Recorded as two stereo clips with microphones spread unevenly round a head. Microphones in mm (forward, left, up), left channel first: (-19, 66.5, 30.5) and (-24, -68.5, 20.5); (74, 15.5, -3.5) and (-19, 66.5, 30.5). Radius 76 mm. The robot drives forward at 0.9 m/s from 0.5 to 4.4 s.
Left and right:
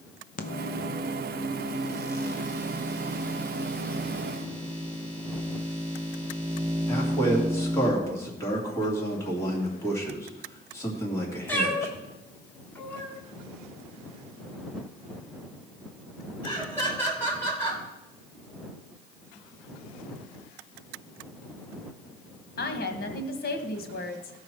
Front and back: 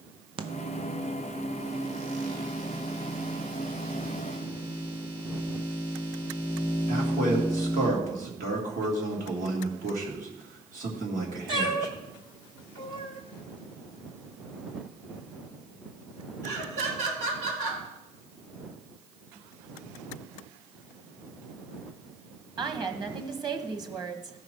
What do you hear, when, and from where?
0.4 s a microwave: 115° left, 0.9 m; by 7.9 s 170° left, 4 m
6.9 s a man speaking: 160° left, 3 m
11.5 s a cat meowing: 160° left, 1.2 m
16.4 s laughter: 160° left, 6.5 m
22.6 s a woman speaking: 100° left, 1.5 m